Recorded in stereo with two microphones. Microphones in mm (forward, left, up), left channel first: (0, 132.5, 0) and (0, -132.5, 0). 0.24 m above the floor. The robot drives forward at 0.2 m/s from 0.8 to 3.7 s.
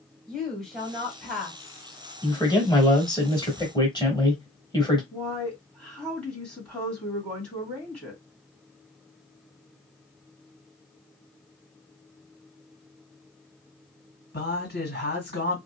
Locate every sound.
0.3 s a woman speaking: centre (ahead or behind), 1.1 m
2.2 s a man speaking: 15° left (ahead or behind), 1.1 m
5.1 s a woman speaking: 5° left (ahead or behind), 2.0 m
14.3 s a man speaking: 40° left (ahead or behind), 1.9 m